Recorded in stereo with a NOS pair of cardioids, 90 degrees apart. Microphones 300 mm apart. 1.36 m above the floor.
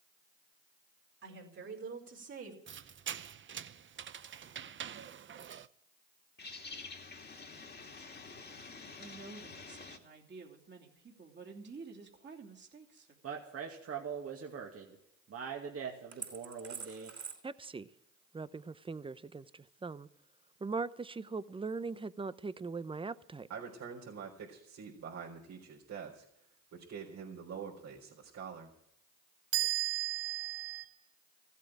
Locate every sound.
1.2 s a woman speaking: 45° right, 5 m; by 2.6 s 55° right, 4 m
2.7 s a squeak: 40° right, 0.7 m
6.4 s a bird: 35° left, 2 m
9.0 s a woman speaking: 35° right, 3 m
13.2 s a man speaking: 50° right, 2.5 m
16.1 s a dropped coin: 50° right, 5 m
17.4 s a woman speaking: 20° right, 0.7 m
23.5 s a man speaking: 60° right, 4 m
29.5 s a chime: 45° right, 5 m